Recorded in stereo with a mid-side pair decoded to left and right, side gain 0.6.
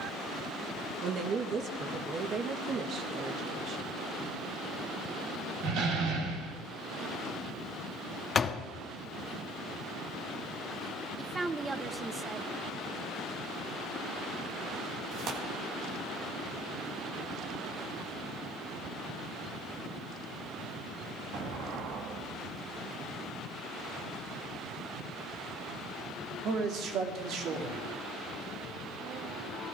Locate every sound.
1.0 s a woman speaking: 45° right, 1.7 m
5.6 s a door slam: 65° right, 4.5 m
8.3 s a door slam: 35° left, 1.3 m
11.2 s a woman speaking: 20° right, 1.1 m
15.1 s tearing paper: 55° right, 1.9 m
21.3 s an explosion: 65° right, 1.6 m
26.4 s a man speaking: 55° right, 2.5 m